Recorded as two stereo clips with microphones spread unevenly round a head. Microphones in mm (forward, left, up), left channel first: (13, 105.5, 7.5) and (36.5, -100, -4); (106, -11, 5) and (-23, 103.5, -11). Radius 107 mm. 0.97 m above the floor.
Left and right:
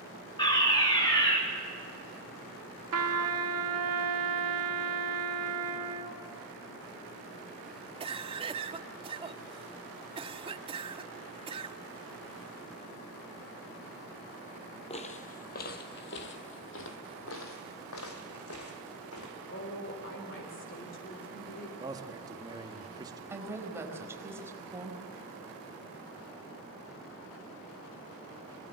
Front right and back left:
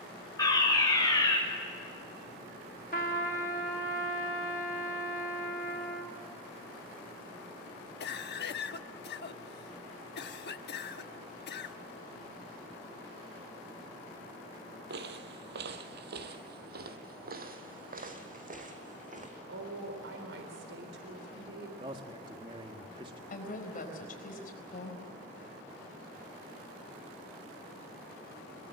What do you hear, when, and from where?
0.4 s a fire alarm: 30° left, 7.5 m
2.9 s a trumpet: 100° right, 1.8 m
8.0 s a cough: 20° right, 1.5 m
14.9 s footsteps: 150° left, 1.6 m; by 19.4 s 95° left, 3.5 m
19.5 s a woman speaking: 135° left, 3.5 m
21.8 s a man speaking: 155° right, 1.5 m
23.3 s a woman speaking: 5° right, 4 m